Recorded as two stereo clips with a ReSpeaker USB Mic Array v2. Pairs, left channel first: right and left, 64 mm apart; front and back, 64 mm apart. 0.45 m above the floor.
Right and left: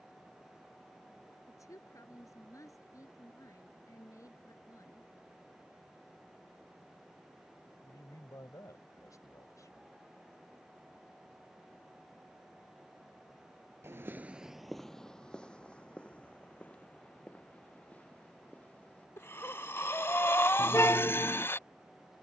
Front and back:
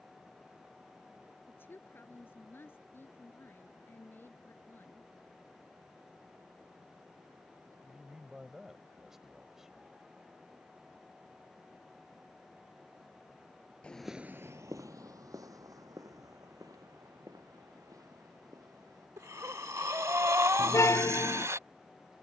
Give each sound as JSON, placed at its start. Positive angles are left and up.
{"t": 1.5, "sound": "a woman speaking", "azimuth_deg": -55}
{"t": 7.8, "sound": "a man speaking", "azimuth_deg": -100}
{"t": 13.8, "sound": "footsteps", "azimuth_deg": 65}
{"t": 19.2, "sound": "breathing", "azimuth_deg": -140}
{"t": 20.6, "sound": "a car horn", "azimuth_deg": -45}